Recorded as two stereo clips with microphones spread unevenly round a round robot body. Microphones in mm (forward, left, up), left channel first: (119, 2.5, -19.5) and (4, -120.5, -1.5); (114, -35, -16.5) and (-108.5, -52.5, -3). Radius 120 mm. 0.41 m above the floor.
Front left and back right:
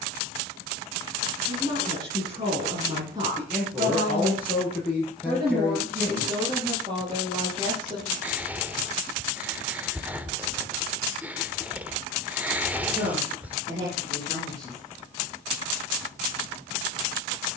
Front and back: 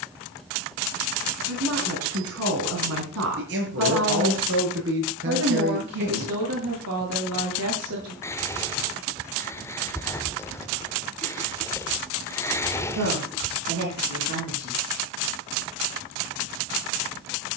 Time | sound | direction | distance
1.4 | a woman speaking | 155° left | 3.5 m
3.4 | a man speaking | 140° left | 5.5 m
5.2 | a woman speaking | 155° left | 7 m
8.2 | whispering | 50° right | 1.0 m
12.9 | a woman speaking | 160° left | 7.5 m